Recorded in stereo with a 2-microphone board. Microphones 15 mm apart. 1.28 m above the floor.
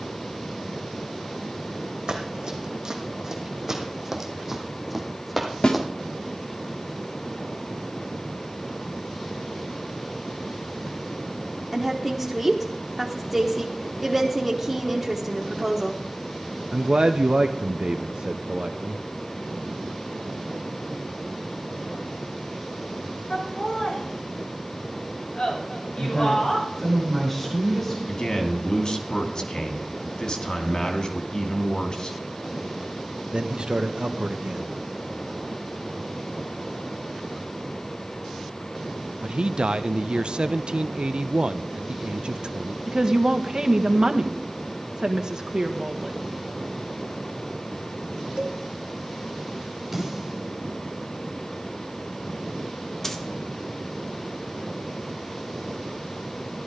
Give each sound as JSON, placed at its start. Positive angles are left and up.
{"t": 2.1, "sound": "running footsteps", "side_deg": -60, "distance_m": 3.0}
{"t": 5.6, "sound": "a snare drum", "side_deg": 50, "distance_m": 1.5}
{"t": 11.7, "sound": "a woman speaking", "side_deg": -5, "distance_m": 1.4}
{"t": 16.7, "sound": "a man speaking", "side_deg": -60, "distance_m": 0.6}
{"t": 23.3, "sound": "laughter", "side_deg": 55, "distance_m": 5.0}
{"t": 26.0, "sound": "a woman speaking", "side_deg": 5, "distance_m": 4.5}
{"t": 28.1, "sound": "a man speaking", "side_deg": 65, "distance_m": 2.5}
{"t": 33.3, "sound": "a man speaking", "side_deg": -65, "distance_m": 1.2}
{"t": 39.2, "sound": "a man speaking", "side_deg": -80, "distance_m": 0.6}
{"t": 42.9, "sound": "a woman speaking", "side_deg": -35, "distance_m": 1.2}
{"t": 48.4, "sound": "a cowbell", "side_deg": -70, "distance_m": 3.0}
{"t": 49.9, "sound": "a snare drum", "side_deg": -30, "distance_m": 7.5}
{"t": 53.0, "sound": "a dropped coin", "side_deg": 10, "distance_m": 1.2}